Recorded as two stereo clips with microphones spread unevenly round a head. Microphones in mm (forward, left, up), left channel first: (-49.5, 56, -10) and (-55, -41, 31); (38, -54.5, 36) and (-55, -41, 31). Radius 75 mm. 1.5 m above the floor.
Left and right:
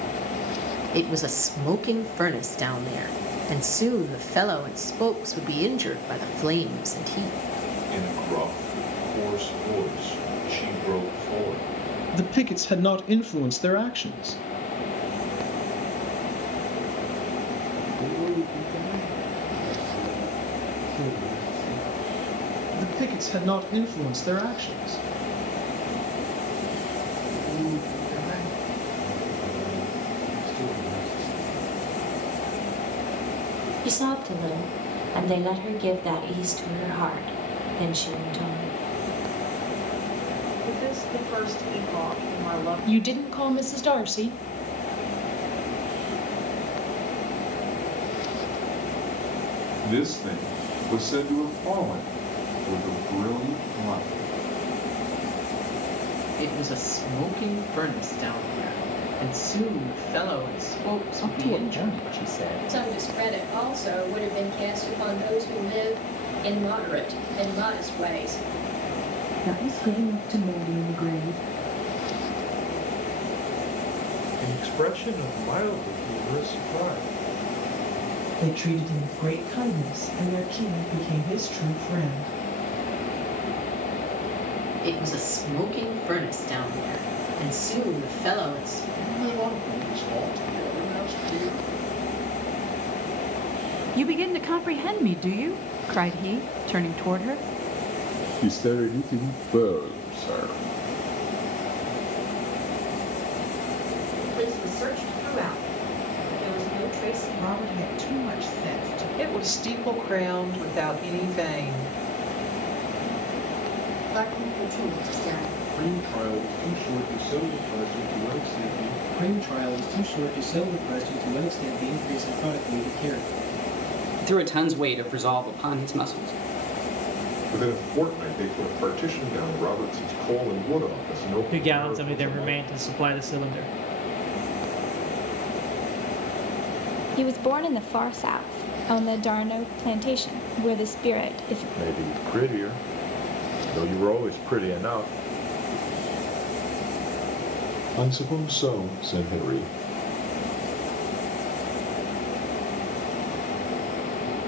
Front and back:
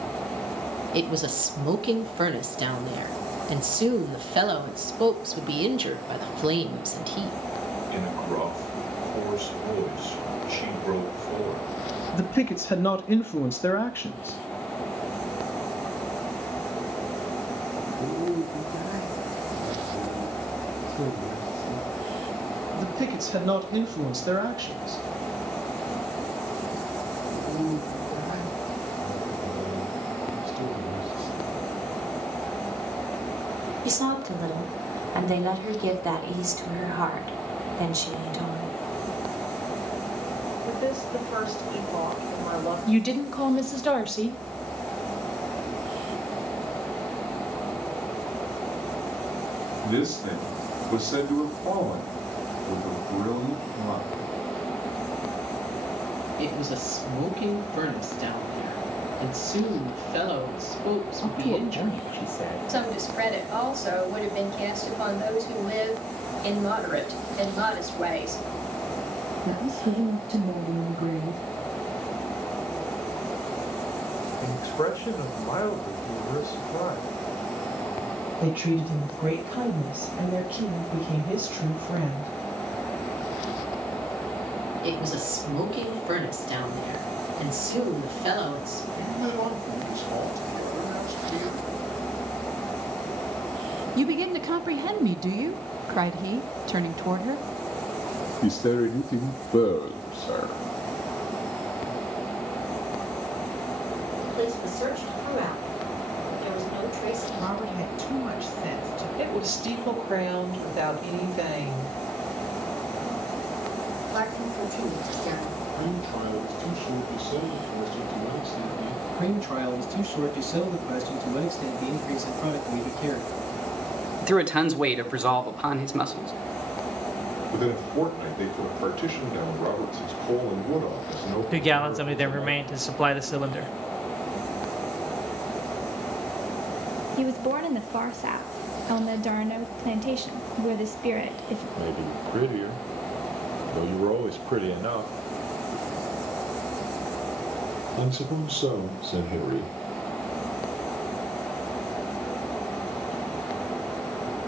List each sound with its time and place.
0.9 s a woman speaking: 155° right, 1.2 m
7.9 s a man speaking: 135° right, 6 m
12.1 s a man speaking: 65° left, 0.5 m
18.0 s a man speaking: 130° right, 1.4 m
22.8 s a man speaking: 135° right, 1.3 m
27.3 s a man speaking: 165° right, 3.5 m
33.9 s a woman speaking: 130° right, 2.5 m
40.6 s a woman speaking: 145° right, 4 m
42.9 s a woman speaking: 80° left, 0.9 m
49.8 s a man speaking: 140° right, 3 m
56.4 s a woman speaking: 160° left, 2 m
61.2 s a man speaking: 60° left, 0.5 m
62.7 s a woman speaking: 120° right, 3.5 m
69.5 s a woman speaking: 175° right, 2.5 m
74.4 s a man speaking: 60° left, 0.7 m
78.4 s a woman speaking: 115° right, 6 m
84.8 s a woman speaking: 160° right, 4.5 m
89.0 s a man speaking: 130° right, 2.0 m
94.0 s a woman speaking: 140° right, 0.7 m
98.4 s a man speaking: 50° left, 0.5 m
104.2 s a woman speaking: 165° right, 4 m
107.4 s a woman speaking: 120° right, 6.5 m
109.2 s a woman speaking: straight behind, 3 m
114.1 s a woman speaking: 140° right, 4 m
115.6 s a man speaking: 165° right, 1.7 m
119.0 s a man speaking: 125° right, 6 m
124.2 s a man speaking: 110° right, 1.2 m
127.5 s a man speaking: 150° right, 4 m
131.5 s a man speaking: 100° right, 1.0 m
137.2 s a woman speaking: 130° left, 0.7 m
141.8 s a man speaking: 165° right, 0.9 m
148.0 s a man speaking: 130° left, 1.4 m